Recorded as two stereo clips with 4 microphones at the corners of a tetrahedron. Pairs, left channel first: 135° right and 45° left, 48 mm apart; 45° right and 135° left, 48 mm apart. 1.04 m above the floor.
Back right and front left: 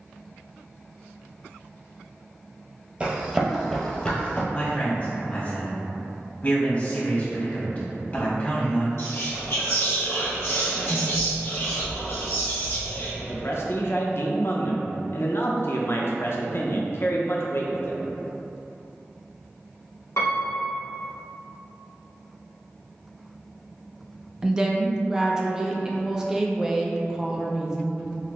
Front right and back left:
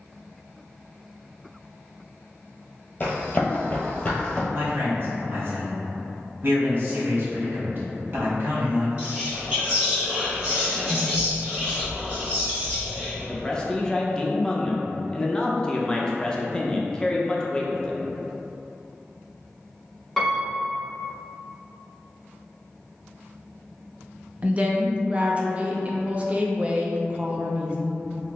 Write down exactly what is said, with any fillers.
My friends, I said, we are in a serious predicament, but I'm counting on... The prestige I'd gained among them, and the novelty of my expressed opinion carried much weight with them. And then, gradually, impulse gave way to calmer reason.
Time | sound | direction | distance
3.0 | running footsteps | straight ahead | 1.4 m
4.5 | a man speaking | 175° left | 1.5 m
9.0 | whispering | 160° right | 1.9 m
13.2 | a man speaking | 115° right | 0.6 m
20.2 | a piano | 130° right | 0.8 m
24.4 | a woman speaking | 110° left | 0.5 m